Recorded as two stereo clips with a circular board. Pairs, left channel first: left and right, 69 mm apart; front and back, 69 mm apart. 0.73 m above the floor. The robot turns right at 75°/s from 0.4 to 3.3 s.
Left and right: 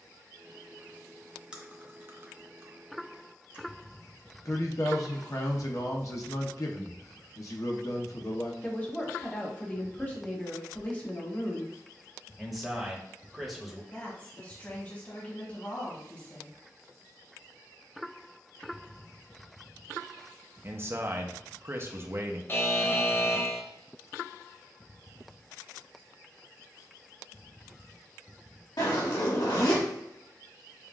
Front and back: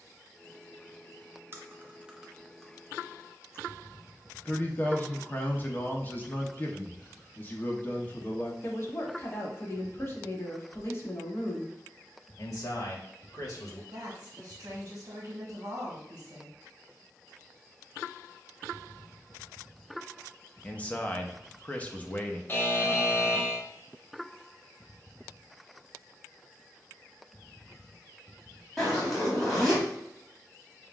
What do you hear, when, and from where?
1.5 s chewing: 160° right, 0.7 m; by 3.7 s 30° right, 0.7 m
4.5 s a man speaking: 60° left, 0.9 m
8.6 s a woman speaking: 30° left, 1.1 m
12.4 s a man speaking: straight ahead, 1.3 m
13.9 s a woman speaking: 140° left, 1.2 m
20.6 s a man speaking: 60° right, 0.6 m
22.5 s a buzzer: 45° left, 0.6 m
28.8 s a zipper: 85° left, 1.7 m